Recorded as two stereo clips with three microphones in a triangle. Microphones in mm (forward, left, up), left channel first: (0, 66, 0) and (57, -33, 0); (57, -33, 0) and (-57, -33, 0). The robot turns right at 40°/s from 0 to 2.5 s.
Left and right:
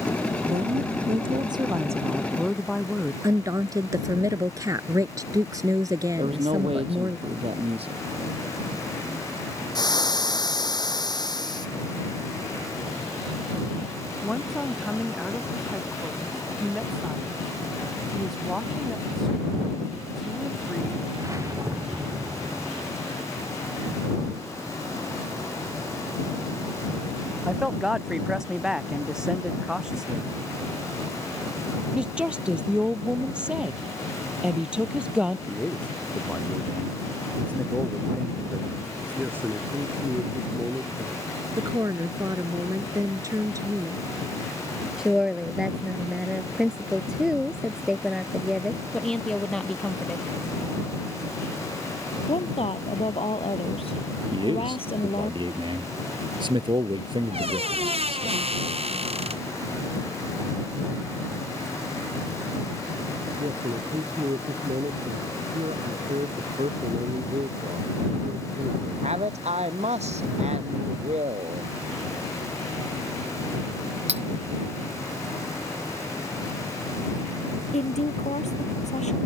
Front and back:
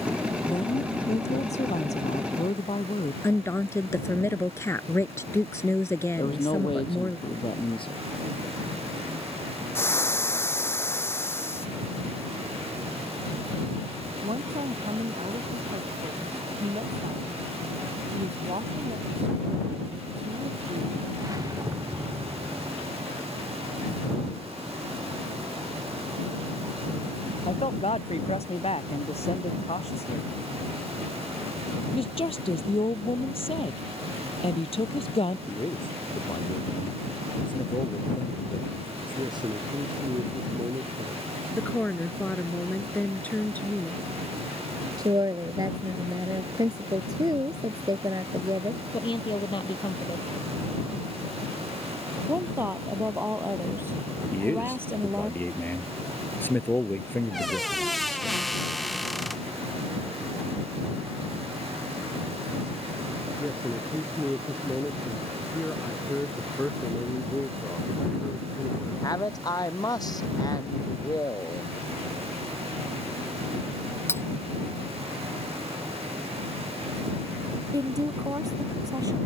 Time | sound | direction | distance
0.5 | a woman speaking | 50° right | ?
3.2 | a woman speaking | 40° right | ?
6.2 | a man speaking | 35° right | ?
9.8 | frying | 70° left | ?
14.2 | a woman speaking | 150° right | ?
21.2 | a whoosh | 120° right | ?
27.4 | a man speaking | 25° left | ?
31.9 | a woman speaking | 20° left | ?
35.5 | a man speaking | 40° left | ?
39.1 | a man speaking | 130° right | ?
41.6 | a woman speaking | 65° right | ?
45.0 | a woman speaking | 140° right | ?
48.9 | a woman speaking | 35° left | ?
52.3 | a woman speaking | 115° left | ?
54.3 | a man speaking | 65° right | ?
57.3 | a squeak | 90° right | ?
63.4 | a man speaking | 80° right | ?
69.0 | a man speaking | 55° right | ?
74.1 | cutlery clinking | 70° right | ?
77.7 | a woman speaking | 125° left | ?